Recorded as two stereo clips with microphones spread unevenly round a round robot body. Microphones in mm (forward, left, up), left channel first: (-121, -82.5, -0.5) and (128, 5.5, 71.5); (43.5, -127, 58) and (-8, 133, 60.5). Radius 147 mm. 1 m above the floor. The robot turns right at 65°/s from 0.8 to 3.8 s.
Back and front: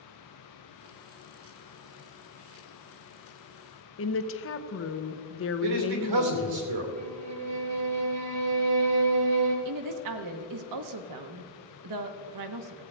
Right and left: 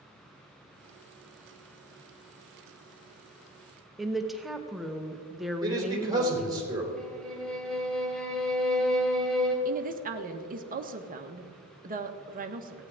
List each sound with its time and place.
4.0 s a woman speaking: 170° right, 0.9 m
5.6 s a man speaking: 25° left, 3 m
7.0 s a violin: 10° left, 1.5 m
9.7 s a woman speaking: 45° left, 1.1 m